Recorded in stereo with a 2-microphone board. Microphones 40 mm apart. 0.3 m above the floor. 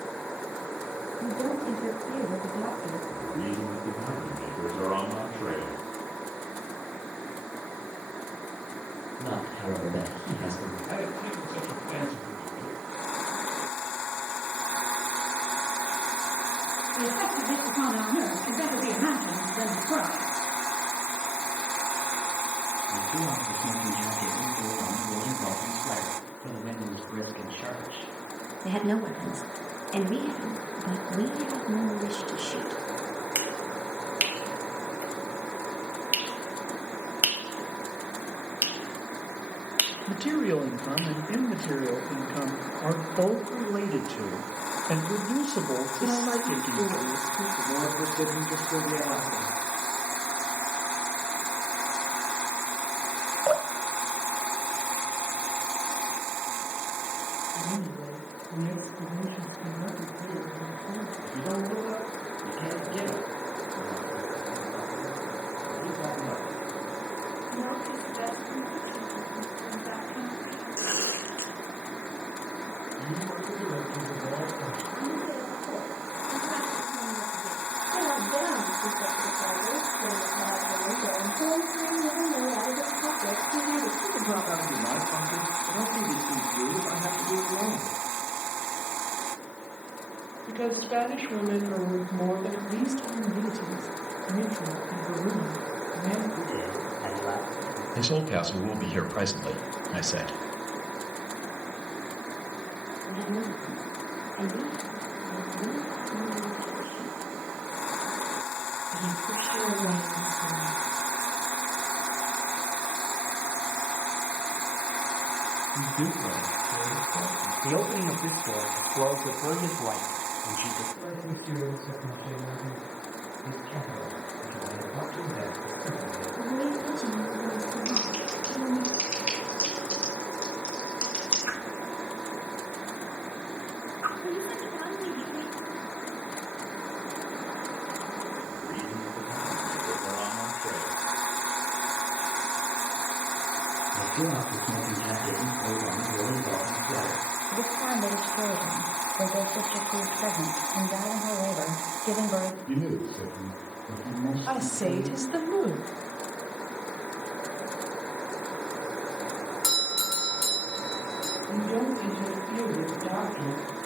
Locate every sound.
1.2 s a woman speaking: 10° right (ahead or behind), 3 m
3.1 s a man speaking: 40° right (ahead or behind), 2.0 m
9.2 s a man speaking: 75° right (ahead or behind), 3.5 m
10.9 s a man speaking: 70° right (ahead or behind), 7 m
16.9 s a woman speaking: 30° right (ahead or behind), 4 m
22.9 s a man speaking: 30° right (ahead or behind), 2.5 m
28.6 s a woman speaking: 10° left (ahead or behind), 2.0 m
33.4 s a finger snap: 45° right (ahead or behind), 1.1 m
40.1 s a man speaking: 15° left (ahead or behind), 0.9 m
46.0 s a woman speaking: centre (ahead or behind), 3 m
47.6 s a man speaking: 15° left (ahead or behind), 3 m
53.5 s dripping: 10° right (ahead or behind), 0.7 m
57.5 s a woman speaking: 60° right (ahead or behind), 2.5 m
61.2 s a man speaking: 5° left (ahead or behind), 2.5 m
67.5 s a woman speaking: 70° right (ahead or behind), 3.5 m
70.8 s tearing paper: 80° left, 0.9 m
73.0 s a man speaking: 25° left (ahead or behind), 1.8 m
74.9 s a woman speaking: 70° right (ahead or behind), 3 m
77.9 s a woman speaking: 55° right (ahead or behind), 5.5 m
84.0 s a man speaking: 25° right (ahead or behind), 1.9 m
90.5 s a woman speaking: 30° right (ahead or behind), 1.7 m
92.7 s a woman speaking: 5° right (ahead or behind), 2.5 m
96.3 s a man speaking: 40° left (ahead or behind), 1.3 m
98.0 s a man speaking: 15° right (ahead or behind), 1.0 m
103.1 s a woman speaking: 65° right (ahead or behind), 7 m
108.9 s a woman speaking: 60° right (ahead or behind), 4.5 m
115.8 s a man speaking: 25° right (ahead or behind), 1.9 m
117.6 s a man speaking: 50° right (ahead or behind), 1.3 m
121.0 s a man speaking: 35° right (ahead or behind), 7.5 m
126.4 s a woman speaking: centre (ahead or behind), 4 m
127.8 s typing on a keyboard: 30° right (ahead or behind), 2.5 m
131.5 s a whoosh: 60° right (ahead or behind), 1.1 m
134.2 s a woman speaking: 40° right (ahead or behind), 1.8 m
138.4 s a man speaking: 70° right (ahead or behind), 4 m
143.9 s a man speaking: 45° right (ahead or behind), 3.5 m
147.5 s a woman speaking: 30° right (ahead or behind), 1.3 m
152.7 s a man speaking: 20° left (ahead or behind), 2.0 m
154.5 s a woman speaking: 5° right (ahead or behind), 1.2 m
159.6 s a doorbell: 5° left (ahead or behind), 1.8 m
161.5 s a woman speaking: 70° right (ahead or behind), 7 m